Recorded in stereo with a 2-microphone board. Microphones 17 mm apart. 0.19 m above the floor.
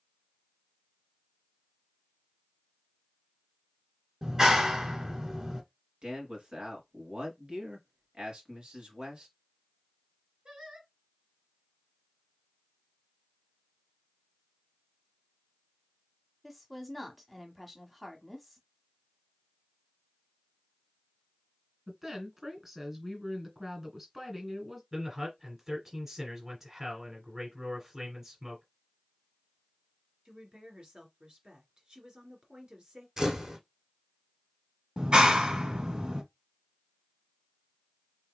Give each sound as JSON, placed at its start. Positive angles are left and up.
{"t": 4.2, "sound": "a clap", "side_deg": -35, "distance_m": 2.0}
{"t": 6.0, "sound": "a man speaking", "side_deg": -60, "distance_m": 3.0}
{"t": 10.4, "sound": "singing", "side_deg": -60, "distance_m": 3.0}
{"t": 16.4, "sound": "a woman speaking", "side_deg": 5, "distance_m": 1.4}
{"t": 21.9, "sound": "a woman speaking", "side_deg": -20, "distance_m": 2.5}
{"t": 24.9, "sound": "a man speaking", "side_deg": -25, "distance_m": 2.0}
{"t": 30.2, "sound": "a woman speaking", "side_deg": -55, "distance_m": 2.5}
{"t": 33.2, "sound": "a camera shutter", "side_deg": -40, "distance_m": 1.9}
{"t": 35.0, "sound": "a clap", "side_deg": -50, "distance_m": 1.4}